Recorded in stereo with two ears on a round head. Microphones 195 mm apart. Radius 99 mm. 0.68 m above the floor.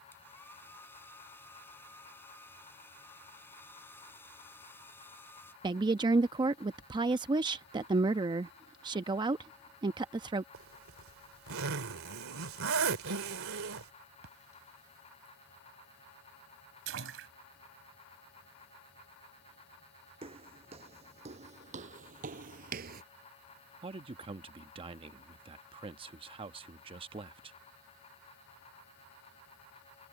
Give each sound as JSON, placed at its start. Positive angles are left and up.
{"t": 0.1, "sound": "a hair dryer", "side_deg": 10}
{"t": 5.6, "sound": "a woman speaking", "side_deg": -20}
{"t": 10.5, "sound": "a zipper", "side_deg": -65}
{"t": 14.2, "sound": "a splash", "side_deg": -65}
{"t": 20.2, "sound": "footsteps", "side_deg": -25}
{"t": 23.8, "sound": "a man speaking", "side_deg": -25}